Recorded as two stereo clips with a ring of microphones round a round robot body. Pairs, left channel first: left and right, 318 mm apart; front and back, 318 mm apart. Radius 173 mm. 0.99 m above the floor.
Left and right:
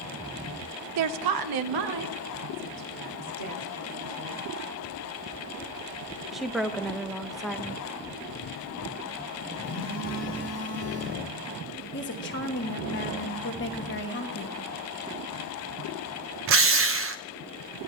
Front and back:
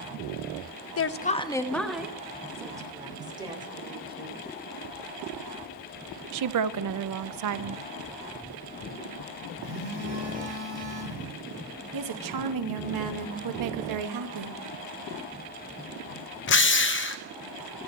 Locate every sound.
1.0 s a woman speaking: 45° right, 0.7 m; by 4.4 s 105° right, 4.5 m
6.3 s a woman speaking: straight behind, 0.6 m
9.6 s a phone buzzing: 150° left, 7.5 m
11.9 s a woman speaking: 150° left, 1.1 m
16.5 s a drill: 45° right, 0.8 m